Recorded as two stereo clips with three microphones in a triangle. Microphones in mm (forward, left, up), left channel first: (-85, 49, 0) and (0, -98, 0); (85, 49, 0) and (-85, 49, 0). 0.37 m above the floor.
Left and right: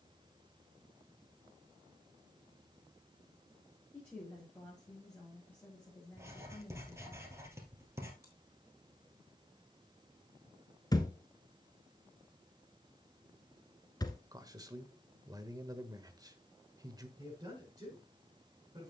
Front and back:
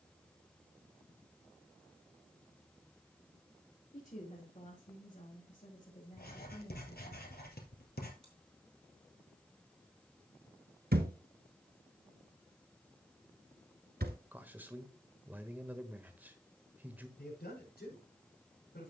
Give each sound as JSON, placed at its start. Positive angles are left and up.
{"t": 3.9, "sound": "a woman speaking", "azimuth_deg": 45, "distance_m": 5.5}
{"t": 6.1, "sound": "writing", "azimuth_deg": 15, "distance_m": 2.5}
{"t": 8.2, "sound": "chewing", "azimuth_deg": -135, "distance_m": 4.0}
{"t": 10.9, "sound": "a thud", "azimuth_deg": -175, "distance_m": 1.2}
{"t": 14.3, "sound": "a man speaking", "azimuth_deg": -110, "distance_m": 1.2}
{"t": 17.2, "sound": "a man speaking", "azimuth_deg": 5, "distance_m": 5.5}